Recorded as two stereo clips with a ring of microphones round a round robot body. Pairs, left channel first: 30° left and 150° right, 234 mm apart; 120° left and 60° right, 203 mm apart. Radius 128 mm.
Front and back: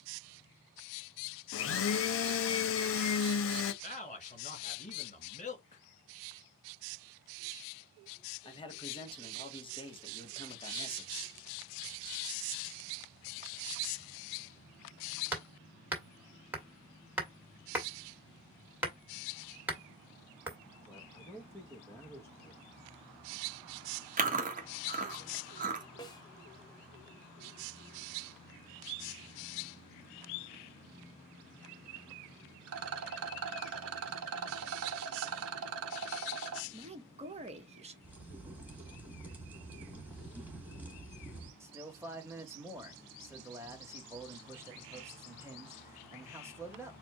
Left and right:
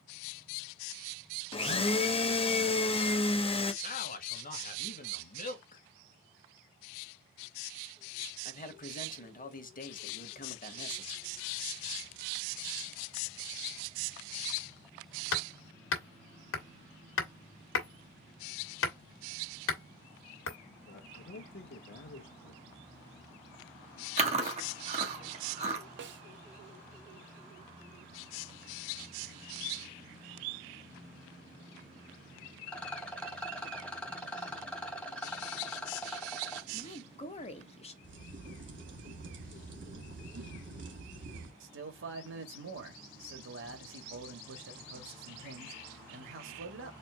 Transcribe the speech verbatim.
Now I shall not have even the milk. I've had a presentiment all these days that you would come with that message. Still five minutes more, said the lad as he pulled and pushed at the posts and cranes, and the house floated up.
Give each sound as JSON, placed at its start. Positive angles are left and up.
{"t": 1.5, "sound": "a blender", "azimuth_deg": 60, "distance_m": 0.7}
{"t": 3.8, "sound": "a man speaking", "azimuth_deg": 85, "distance_m": 1.8}
{"t": 8.4, "sound": "a man speaking", "azimuth_deg": 90, "distance_m": 1.5}
{"t": 15.3, "sound": "hammering", "azimuth_deg": 130, "distance_m": 1.5}
{"t": 20.9, "sound": "a man speaking", "azimuth_deg": 110, "distance_m": 1.2}
{"t": 24.2, "sound": "chewing", "azimuth_deg": -105, "distance_m": 1.3}
{"t": 26.0, "sound": "a snare drum", "azimuth_deg": -40, "distance_m": 0.8}
{"t": 32.7, "sound": "a rattle", "azimuth_deg": -155, "distance_m": 0.9}
{"t": 36.7, "sound": "a woman speaking", "azimuth_deg": 160, "distance_m": 1.2}
{"t": 38.0, "sound": "a crack", "azimuth_deg": -65, "distance_m": 2.5}
{"t": 41.6, "sound": "a man speaking", "azimuth_deg": -70, "distance_m": 1.6}